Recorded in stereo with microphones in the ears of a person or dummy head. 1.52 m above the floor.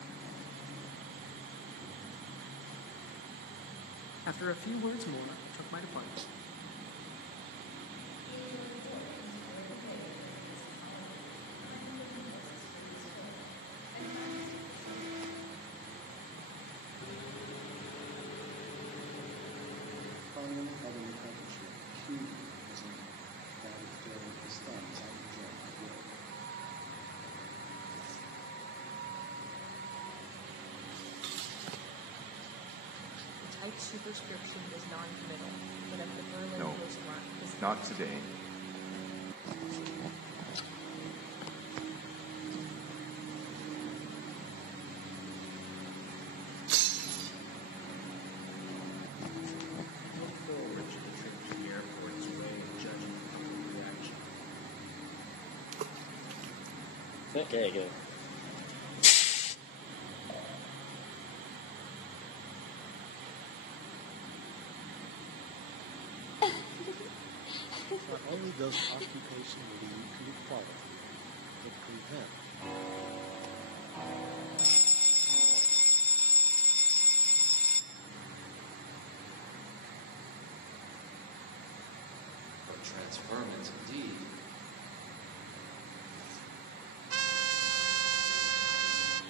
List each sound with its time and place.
4.3 s a man speaking: 65° left (ahead or behind), 1.0 m; by 6.1 s 85° left, 2 m
6.2 s a snare drum: 25° right (ahead or behind), 1.6 m
8.3 s a woman speaking: 60° left (ahead or behind), 9 m
14.0 s an alarm: 45° right (ahead or behind), 9 m
17.0 s a microwave: 35° left (ahead or behind), 0.5 m
20.3 s a man speaking: 20° right (ahead or behind), 4 m
26.3 s a flute: 65° right (ahead or behind), 6.5 m
30.9 s dishes clattering: 65° right (ahead or behind), 3.5 m
33.4 s a woman speaking: 25° right (ahead or behind), 2 m
36.6 s a man speaking: 15° right (ahead or behind), 2.5 m
40.5 s a splash: 35° left (ahead or behind), 1.2 m
46.7 s breaking glass: 70° right (ahead or behind), 3 m
50.0 s a man speaking: 75° left (ahead or behind), 3.5 m
55.7 s a splash: 45° right (ahead or behind), 0.5 m
57.4 s a rattle: 40° left (ahead or behind), 0.5 m
60.3 s a pop: 40° left (ahead or behind), 9.5 m
66.4 s a giggle: 30° left (ahead or behind), 0.8 m
68.1 s a man speaking: 70° right (ahead or behind), 0.6 m
72.6 s a piano: 5° right (ahead or behind), 8.5 m
74.6 s a fire alarm: 10° left (ahead or behind), 1.1 m
82.7 s a man speaking: 75° right (ahead or behind), 5.5 m
87.1 s a trumpet: 80° right, 1.5 m